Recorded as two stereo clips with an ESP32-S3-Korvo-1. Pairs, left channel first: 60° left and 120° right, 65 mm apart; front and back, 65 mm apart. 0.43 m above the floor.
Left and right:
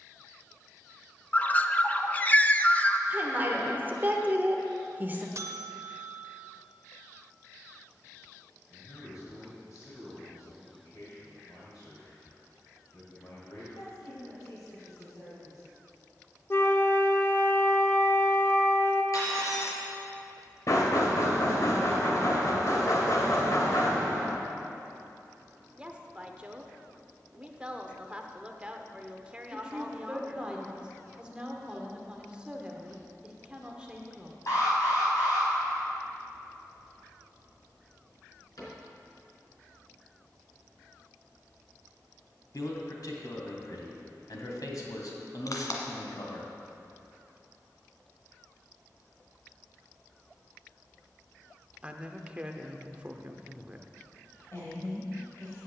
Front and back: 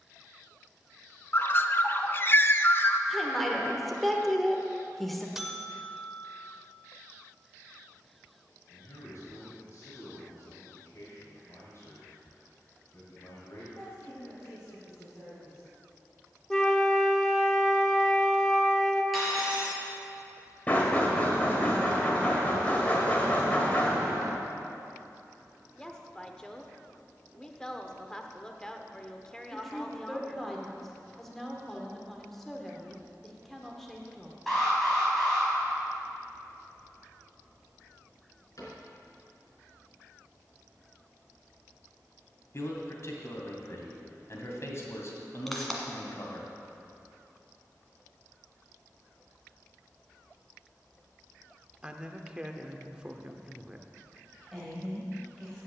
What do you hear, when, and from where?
1.3 s a bird: 15° left, 0.5 m
3.1 s a woman speaking: 85° right, 1.2 m
5.3 s a buzzer: 95° right, 0.9 m
8.7 s a man speaking: 40° left, 2.5 m
13.7 s a woman speaking: 60° left, 3.5 m
16.5 s a flute: 75° left, 0.8 m
19.1 s cutlery clinking: 95° left, 4 m
20.7 s knocking: 60° left, 2.0 m
25.8 s a woman speaking: 70° right, 0.8 m
29.5 s a woman speaking: 80° right, 1.3 m
34.5 s an alarm: 90° left, 3.5 m
38.6 s a cupboard door: 35° left, 3.5 m
42.5 s a man speaking: 40° left, 2.5 m
45.5 s a pop: 85° left, 1.6 m
51.8 s a man speaking: 140° right, 0.7 m
54.5 s a woman speaking: 95° left, 2 m